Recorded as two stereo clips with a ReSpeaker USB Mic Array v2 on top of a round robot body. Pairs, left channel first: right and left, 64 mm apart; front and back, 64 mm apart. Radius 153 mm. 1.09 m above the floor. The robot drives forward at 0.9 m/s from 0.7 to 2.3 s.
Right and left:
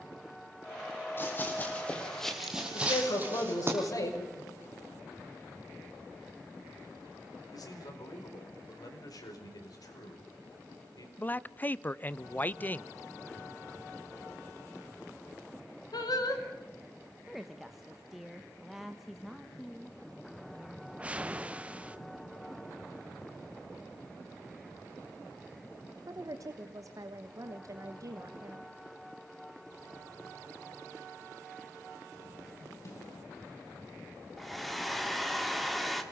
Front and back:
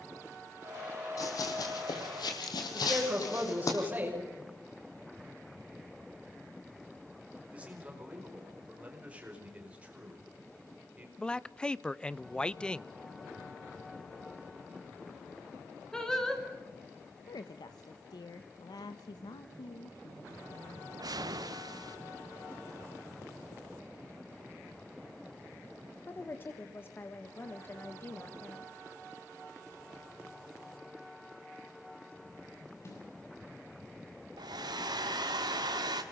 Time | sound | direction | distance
1.2 | running footsteps | 35° right | 2.5 m
2.7 | a man speaking | 115° right | 6 m
7.5 | a man speaking | 110° right | 5 m
11.2 | a man speaking | 65° right | 0.7 m
15.9 | singing | 80° right | 2.5 m
17.3 | a woman speaking | 5° left | 0.9 m
20.8 | a whoosh | 160° left | 0.6 m
26.1 | a woman speaking | 55° left | 1.1 m
32.9 | a snare drum | 50° right | 7 m
34.4 | a hair dryer | straight behind | 1.1 m